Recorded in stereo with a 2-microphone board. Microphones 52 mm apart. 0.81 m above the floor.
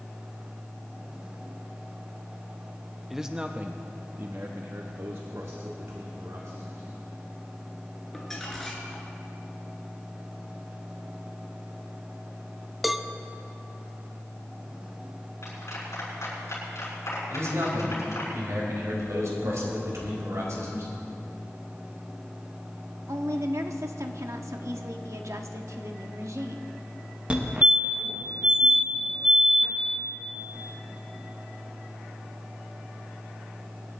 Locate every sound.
3.1 s a man speaking: centre (ahead or behind), 0.6 m; by 6.9 s 75° right (ahead or behind), 2 m
8.1 s crumpling: 5° left (ahead or behind), 2.5 m
12.8 s a cowbell: centre (ahead or behind), 0.5 m
15.4 s a clap: 65° left (ahead or behind), 6.5 m
17.3 s a man speaking: 70° right (ahead or behind), 4 m
23.1 s a woman speaking: 70° right (ahead or behind), 1.1 m
27.3 s a fire alarm: 25° right (ahead or behind), 1.5 m